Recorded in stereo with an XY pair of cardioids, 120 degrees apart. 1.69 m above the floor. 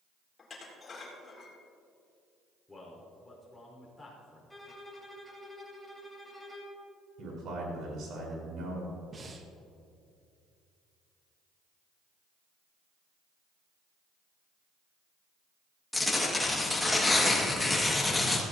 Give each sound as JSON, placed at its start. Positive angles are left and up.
{"t": 0.4, "sound": "dishes clattering", "azimuth_deg": 30, "distance_m": 3.5}
{"t": 2.7, "sound": "a man speaking", "azimuth_deg": 10, "distance_m": 5.5}
{"t": 4.5, "sound": "a violin", "azimuth_deg": 5, "distance_m": 2.5}
{"t": 7.2, "sound": "a man speaking", "azimuth_deg": -65, "distance_m": 5.0}
{"t": 9.1, "sound": "breathing", "azimuth_deg": -30, "distance_m": 1.4}
{"t": 15.9, "sound": "tearing paper", "azimuth_deg": 10, "distance_m": 2.5}